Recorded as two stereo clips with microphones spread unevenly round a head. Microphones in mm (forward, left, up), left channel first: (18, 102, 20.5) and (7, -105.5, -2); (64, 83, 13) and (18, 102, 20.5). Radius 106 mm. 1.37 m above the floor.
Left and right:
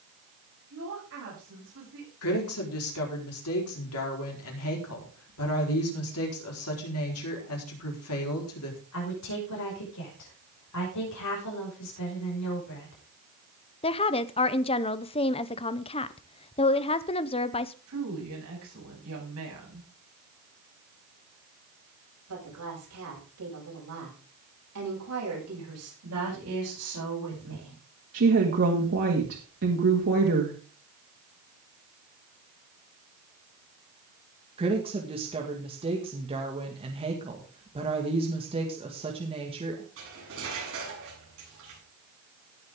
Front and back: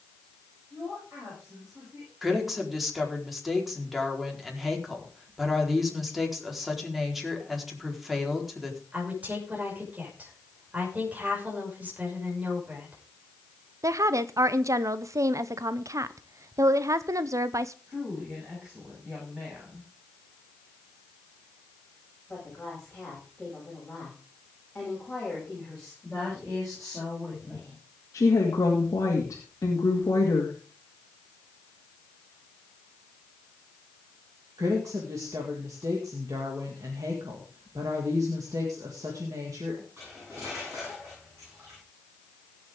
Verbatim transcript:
Critics have discovered mistakes in Darwin and Haeckel, but are these mistakes of such a nature as to prove fatal to the... I would take what I could get. I think half a loaf is better than no bread. Their habits are in general the same as the common cat, though it has been observed by... Truly an excellent young man. But the glass cat gave a little laugh and inquired in her... That is so with me. She had grown white and grew whiter. Critics have discovered mistakes in Darwin and Haeckel, but are these mistakes of such a nature...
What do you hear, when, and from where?
0.7 s a woman speaking: 125° right, 8 m
2.2 s a woman speaking: 70° left, 4.5 m
8.9 s a woman speaking: 100° left, 5.5 m
13.8 s a woman speaking: 155° left, 0.6 m
17.9 s a woman speaking: 120° right, 9 m
22.3 s a woman speaking: 110° right, 7.5 m
26.0 s a woman speaking: 110° right, 7.5 m
28.1 s a woman speaking: 60° right, 2 m
34.6 s a woman speaking: 160° right, 1.9 m
40.0 s cutlery clinking: 125° right, 8.5 m